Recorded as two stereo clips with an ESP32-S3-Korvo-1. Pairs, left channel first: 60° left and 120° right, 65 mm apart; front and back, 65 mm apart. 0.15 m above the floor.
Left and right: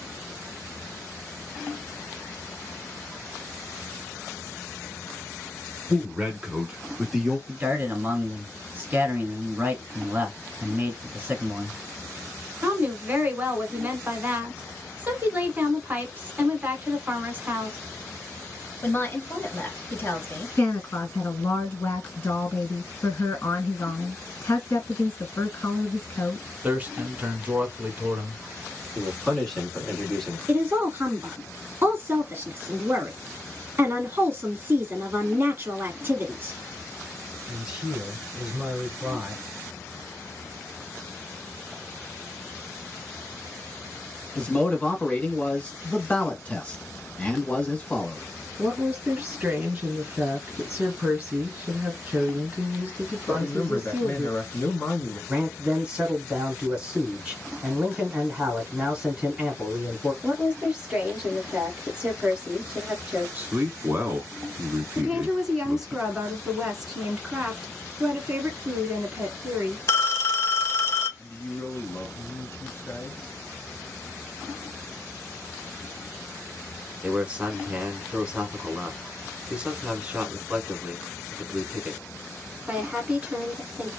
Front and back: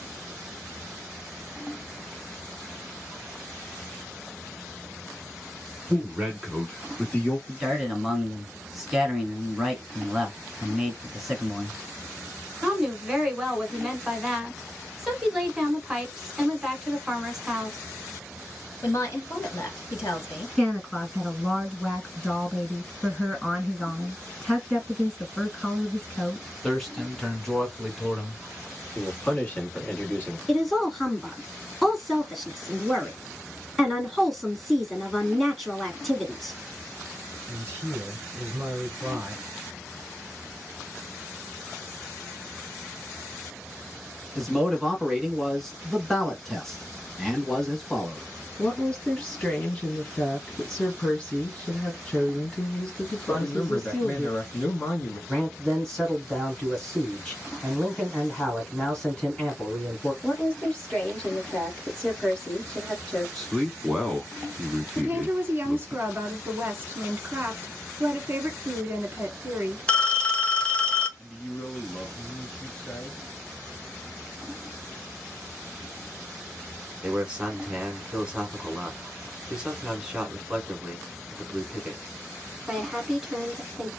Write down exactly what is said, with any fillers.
Redcoat with the old... He darted among them, scattering them right and left, and made for the sycamore. Tom knew very well what he meant by that, so he laid down the pipes and went back to the farmer's house. When my informant left, he tells me, Santa Claus had a large wax doll baby for her on his arm, tucked up against the fur collar of his coat. Thurston turned joyfully toward him. He will punish him for introducing... It is all humbug, all selfishness and worry. An unwholesome season of unnatural activities. And here is my reply. His mode of operating was the ballot test, and was as follows. What was there strange in the fact that Sir Percy should have chosen to use the device as a seal? Erect no monument. Grant then settled down to a siege, and Lincoln and Halleck now sent him ample reinforcements. What was there strange in the fact that Sir Percy should have chosen... Sleep well, he repeated. The painter was a young scrub out of the West named Kraft, who had a favorite food and a pet theory. Do you really love me, she cried? They were of suntan, philosophical love, who sometimes shot reflectively at the blue picket. By a happy turn of thinking,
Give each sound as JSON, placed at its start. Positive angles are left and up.
{"t": 5.9, "sound": "a man speaking", "azimuth_deg": -170, "distance_m": 1.1}
{"t": 7.5, "sound": "a man speaking", "azimuth_deg": -95, "distance_m": 1.5}
{"t": 12.6, "sound": "a woman speaking", "azimuth_deg": -105, "distance_m": 1.2}
{"t": 18.8, "sound": "a woman speaking", "azimuth_deg": 15, "distance_m": 1.8}
{"t": 20.6, "sound": "a woman speaking", "azimuth_deg": 80, "distance_m": 1.9}
{"t": 26.6, "sound": "a man speaking", "azimuth_deg": -85, "distance_m": 1.2}
{"t": 28.9, "sound": "a man speaking", "azimuth_deg": -20, "distance_m": 1.2}
{"t": 30.5, "sound": "a woman speaking", "azimuth_deg": -85, "distance_m": 1.4}
{"t": 37.5, "sound": "a man speaking", "azimuth_deg": -165, "distance_m": 1.4}
{"t": 44.4, "sound": "a man speaking", "azimuth_deg": 85, "distance_m": 1.1}
{"t": 48.6, "sound": "a woman speaking", "azimuth_deg": -60, "distance_m": 1.9}
{"t": 53.3, "sound": "a man speaking", "azimuth_deg": 20, "distance_m": 2.0}
{"t": 55.3, "sound": "a man speaking", "azimuth_deg": -65, "distance_m": 1.9}
{"t": 60.2, "sound": "a woman speaking", "azimuth_deg": -60, "distance_m": 1.4}
{"t": 63.4, "sound": "a man speaking", "azimuth_deg": -85, "distance_m": 1.5}
{"t": 65.0, "sound": "a woman speaking", "azimuth_deg": 170, "distance_m": 1.2}
{"t": 69.9, "sound": "a phone ringing", "azimuth_deg": 65, "distance_m": 0.8}
{"t": 71.2, "sound": "a man speaking", "azimuth_deg": 65, "distance_m": 1.8}
{"t": 77.0, "sound": "a man speaking", "azimuth_deg": -140, "distance_m": 1.0}
{"t": 82.7, "sound": "a woman speaking", "azimuth_deg": -125, "distance_m": 1.0}